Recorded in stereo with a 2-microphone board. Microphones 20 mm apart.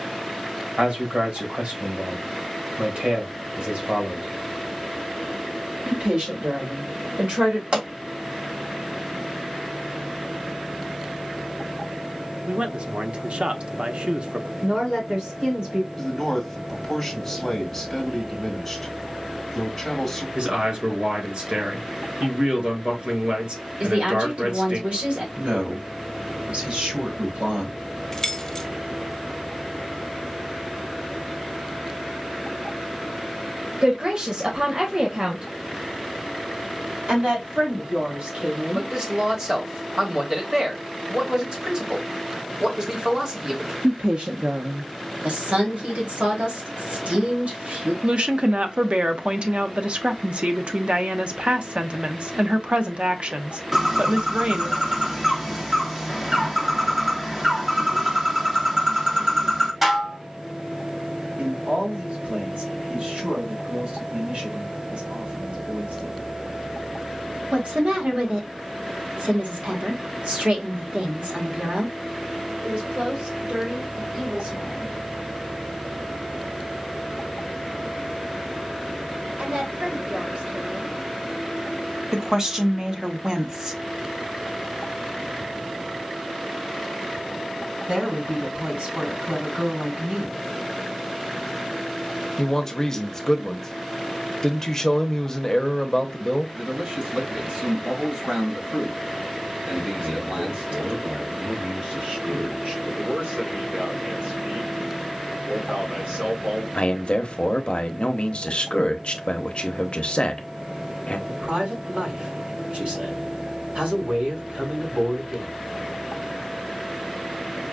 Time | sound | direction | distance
0.8 | a man speaking | 55° right (ahead or behind) | 1.4 m
5.8 | a woman speaking | 75° right (ahead or behind) | 2 m
7.7 | a pop | 60° right (ahead or behind) | 2.5 m
12.5 | a man speaking | 55° right (ahead or behind) | 0.6 m
14.6 | a woman speaking | 85° right | 3 m
16.0 | a man speaking | 5° right (ahead or behind) | 1.6 m
20.4 | a man speaking | 50° right (ahead or behind) | 1.9 m
23.8 | a woman speaking | 70° right (ahead or behind) | 1.9 m
25.4 | a woman speaking | 65° right (ahead or behind) | 2.5 m
28.1 | keys jangling | 25° left (ahead or behind) | 0.5 m
33.8 | a woman speaking | 35° right (ahead or behind) | 0.9 m
37.1 | a woman speaking | 90° right | 2 m
38.8 | a man speaking | 40° right (ahead or behind) | 1.5 m
43.8 | a woman speaking | 70° right (ahead or behind) | 0.5 m
45.2 | a woman speaking | 80° right | 1.3 m
48.0 | a woman speaking | 60° right (ahead or behind) | 0.6 m
53.7 | a bird | 25° right (ahead or behind) | 1.0 m
59.8 | dishes clattering | 10° right (ahead or behind) | 0.7 m
61.4 | a man speaking | 80° right | 1.9 m
67.5 | a woman speaking | 80° right | 1.5 m
72.6 | a woman speaking | 70° right (ahead or behind) | 1.6 m
79.4 | a woman speaking | 85° right | 3 m
82.1 | a woman speaking | 30° right (ahead or behind) | 0.7 m
87.9 | a woman speaking | 85° right | 3.5 m
92.4 | a man speaking | 20° left (ahead or behind) | 0.8 m
96.5 | a man speaking | 65° right (ahead or behind) | 1.9 m
100.0 | a man speaking | 80° right | 3 m
102.8 | a man speaking | 80° right | 2 m
106.8 | a man speaking | 55° left (ahead or behind) | 0.7 m
111.3 | a man speaking | 80° right | 2 m